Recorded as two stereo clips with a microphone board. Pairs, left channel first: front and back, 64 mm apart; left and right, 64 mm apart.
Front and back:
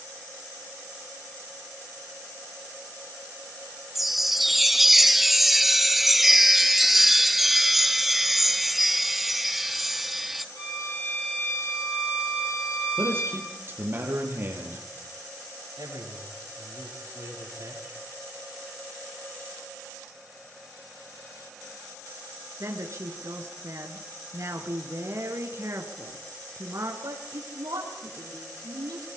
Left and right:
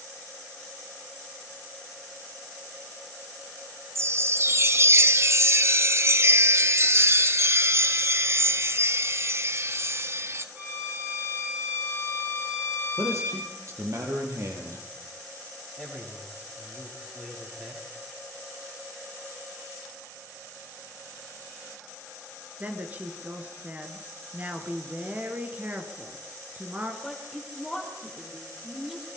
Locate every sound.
4.0 s a chime: 95° right, 0.7 m
10.6 s a violin: 30° right, 5.5 m
13.0 s a man speaking: 125° right, 4 m
15.8 s a man speaking: 150° right, 8 m
22.6 s a woman speaking: 150° right, 2.5 m
27.0 s a woman speaking: 175° right, 6.5 m